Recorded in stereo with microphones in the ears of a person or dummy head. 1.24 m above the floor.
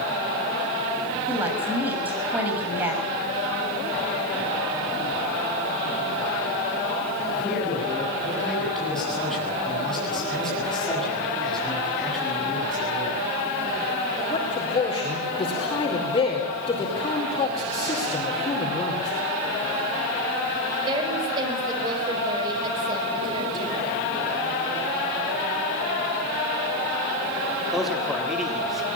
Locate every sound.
1.3 s a woman speaking: 10° right (ahead or behind), 6 m
7.3 s a man speaking: 5° left (ahead or behind), 9 m
14.3 s a man speaking: 25° left (ahead or behind), 4.5 m
20.8 s a woman speaking: 25° right (ahead or behind), 5 m
27.7 s a man speaking: 5° right (ahead or behind), 4 m